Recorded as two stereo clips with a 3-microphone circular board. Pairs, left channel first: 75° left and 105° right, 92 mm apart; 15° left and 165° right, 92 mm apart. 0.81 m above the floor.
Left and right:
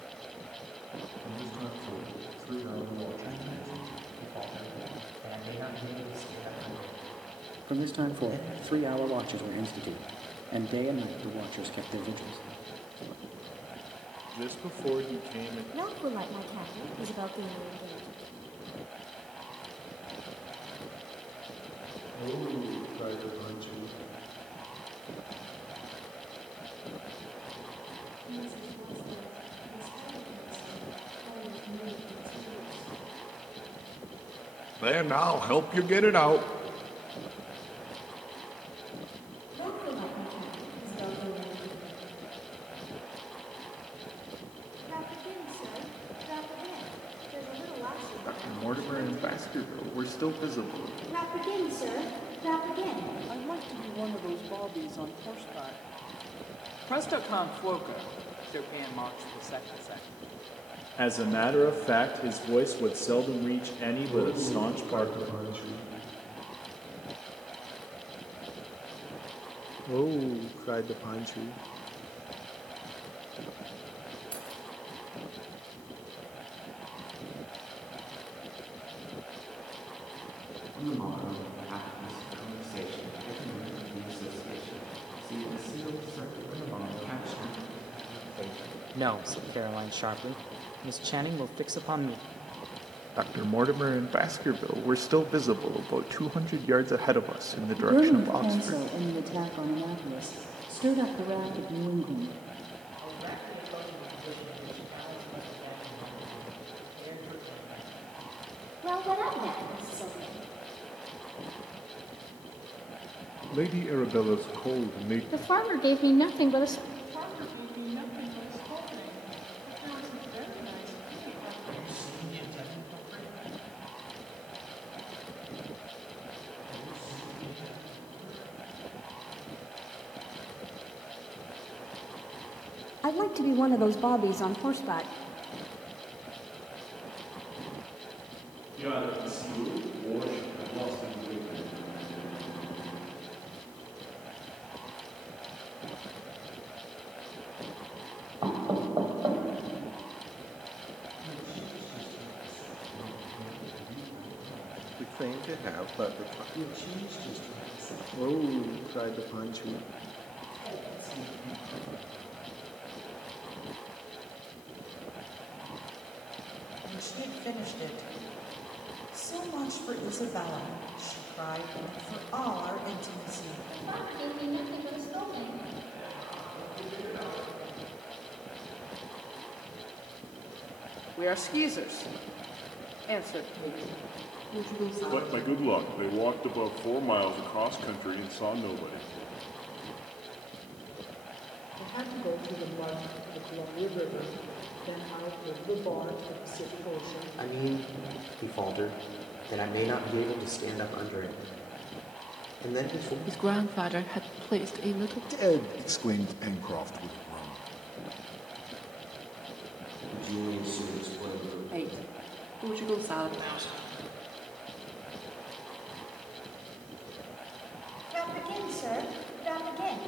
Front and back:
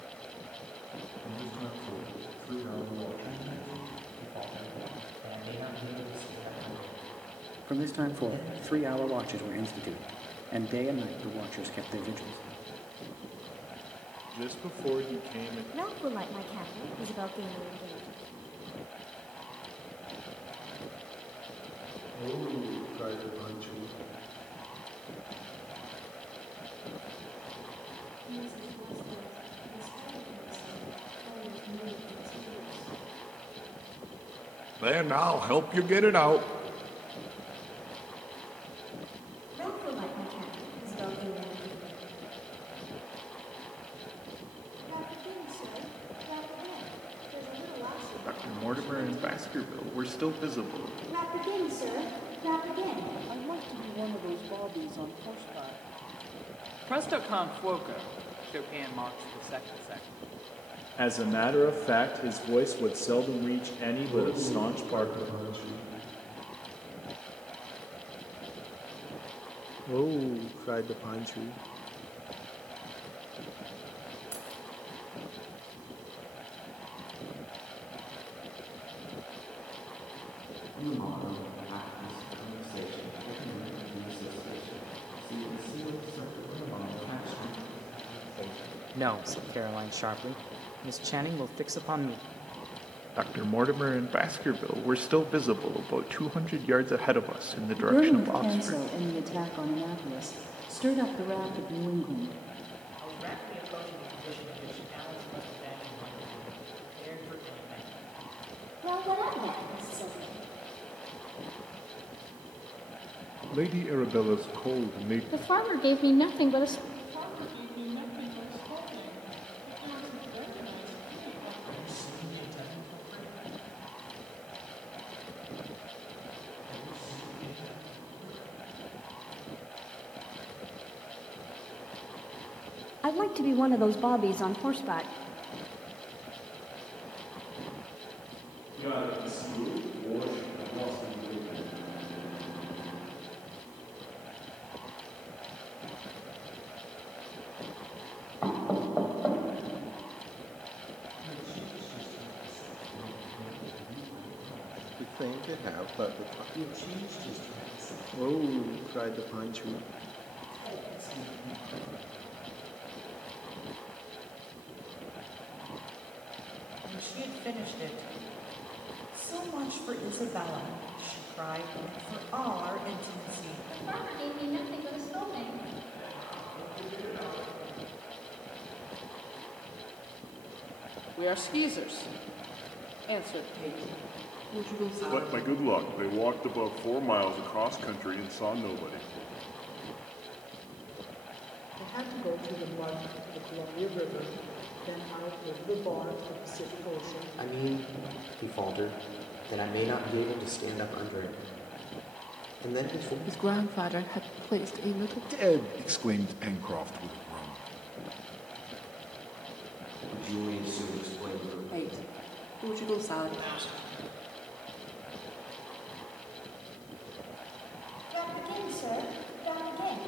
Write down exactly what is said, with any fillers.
From this time forth, three-hour watches were instituted, and day and night the watchers kept their vigils. Just before he came in... That will light my candle is about the hour of eight. Oh, cried the bunch. There now, I'll help you get it out. Doctor Mortimer and Baskerville were still visible. Rap again, sir. Rap again. I'd like to be one of those bobbies on horseback. Presto con fuoco, Chopin marks the second section. As a matter of fact, his voice would seldom reach any but a staunch partner. Oh, cried the pine tree. No, said Caroline sharply. Miss Channing will fix upon me. Doctor Mortimer and Baskerville were still visible about two hundred yards ahead of us in the direction of Oxford. The burning of Ansel and the attack on Annapolis stirred up the wrath of New England. Well, what of that, Missus Sedley? Lady Arabella's cold and made... The farmer gave me nothing but a... I'd like to be one of those bobbies on horseback. We claim to have but the top. Oh, cried the pine tree. She had finished it. So much for Isabella, she cried, for all our intimacy. The father gave me nothing but a stolen. We are skeezers, answered Kate. But by good luck, they walked above four miles across country and saw nobody. They had to go through the mud to the Columbia River, then out over the bar to the Pacific Ocean. I mean, he faltered, that I may not be able to stand up under it. And then his, his grandfather had placed a little... Dead, exclaimed Pencroft with a groan. Julian soon explained. Eight. Portugal salad. Drop again, sir. Drop again.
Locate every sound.
1.2 s a man speaking: 55° right, 4.5 m
3.2 s a man speaking: 155° right, 4.5 m
7.7 s a man speaking: 110° right, 1.2 m
14.3 s a man speaking: 125° right, 0.9 m
15.7 s a woman speaking: 95° right, 1.3 m
22.1 s a man speaking: 90° left, 4 m
28.2 s a woman speaking: 125° right, 7 m
34.8 s a man speaking: 135° left, 0.8 m
39.5 s a woman speaking: 100° left, 4.5 m
44.9 s a woman speaking: 170° right, 2.5 m
48.2 s a man speaking: 110° left, 1.5 m
51.1 s a woman speaking: 145° left, 2.5 m
53.3 s a woman speaking: 165° left, 1.4 m
56.9 s a woman speaking: 120° left, 1.3 m
61.0 s a man speaking: 40° left, 0.9 m
64.1 s a man speaking: 175° right, 3.5 m
69.9 s a man speaking: 50° left, 0.5 m
74.3 s keys jangling: 75° left, 3.5 m
80.8 s a man speaking: 15° right, 7 m
86.5 s a man speaking: 30° right, 2.5 m
88.9 s a man speaking: 125° right, 0.7 m
93.2 s a man speaking: 95° right, 0.6 m
97.8 s a woman speaking: 80° right, 1.2 m
103.0 s a man speaking: 70° right, 5 m
108.8 s a woman speaking: 175° right, 2 m
113.5 s a man speaking: 130° left, 0.7 m
115.3 s a woman speaking: 40° left, 1.0 m
116.9 s a woman speaking: 160° right, 4.5 m
121.7 s a man speaking: 30° right, 5.5 m
126.7 s a man speaking: 80° right, 6.5 m
133.0 s a woman speaking: 80° left, 1.0 m
138.8 s a man speaking: 25° right, 10 m
141.5 s a gunshot: 45° left, 8.5 m
148.4 s knocking: 70° right, 4 m
151.2 s a woman speaking: 115° right, 4 m
155.0 s a man speaking: 160° right, 1.1 m
156.5 s a woman speaking: 70° left, 8 m
158.1 s a man speaking: 90° left, 1.2 m
160.5 s a man speaking: 5° left, 7.5 m
166.9 s a woman speaking: 125° left, 3.5 m
173.7 s a woman speaking: 85° right, 6 m
175.9 s a man speaking: 45° right, 8.5 m
181.2 s a woman speaking: 25° left, 1.3 m
183.6 s a woman speaking: 110° left, 8 m
185.1 s a man speaking: 65° left, 1.2 m
191.8 s a woman speaking: 55° left, 3 m
197.4 s a man speaking: 40° left, 2.5 m
203.3 s a woman speaking: 5° right, 0.7 m
205.3 s a man speaking: 120° left, 0.8 m
210.1 s a man speaking: 90° right, 6.5 m
211.7 s a woman speaking: 35° right, 1.7 m
213.4 s a man speaking: 140° right, 4.5 m
218.1 s a woman speaking: 10° right, 4 m